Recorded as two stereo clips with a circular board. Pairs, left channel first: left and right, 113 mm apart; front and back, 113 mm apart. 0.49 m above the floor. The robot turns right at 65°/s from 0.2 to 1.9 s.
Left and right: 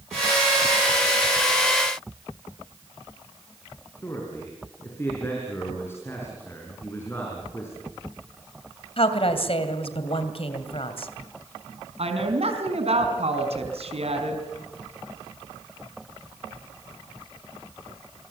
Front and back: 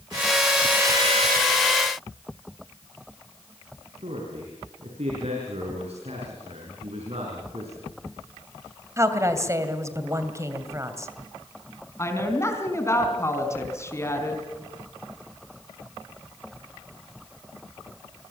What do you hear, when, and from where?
4.0 s a man speaking: 160° left, 5.5 m
9.0 s a woman speaking: 120° left, 2.5 m
12.0 s a woman speaking: 65° right, 4.5 m